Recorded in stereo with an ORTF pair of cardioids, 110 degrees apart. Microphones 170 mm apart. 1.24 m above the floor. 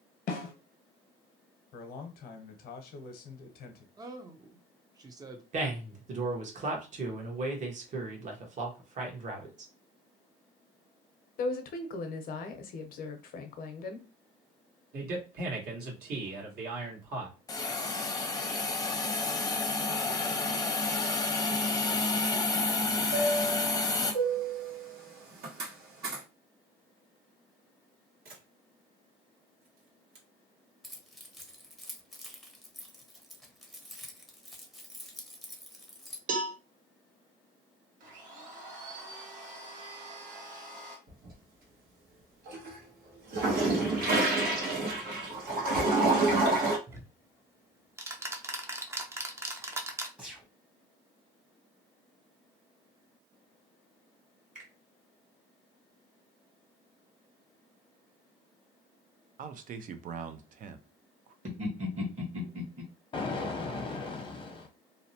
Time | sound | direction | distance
0.3 | a snare drum | 65° left | 0.9 m
1.7 | a man speaking | 65° left | 0.9 m
4.0 | a man speaking | 25° right | 0.6 m
5.5 | a man speaking | 45° right | 1.1 m
11.4 | a woman speaking | 60° left | 0.7 m
14.9 | a man speaking | 70° right | 1.4 m
17.5 | a hiss | 20° left | 0.7 m
23.1 | a chime | 70° right | 1.3 m
28.2 | a camera shutter | 65° right | 1.4 m
30.8 | keys jangling | straight ahead | 0.7 m
36.3 | a cowbell | 50° right | 0.6 m
38.0 | a blender | 50° right | 1.6 m
41.1 | a toilet flushing | 65° right | 1.0 m
46.9 | ticking | 15° right | 0.6 m
50.2 | a gunshot | 5° right | 0.9 m
54.5 | a finger snap | 50° right | 1.4 m
59.4 | a man speaking | 50° right | 0.5 m
61.5 | laughter | 45° right | 1.3 m
63.1 | an explosion | 30° left | 0.7 m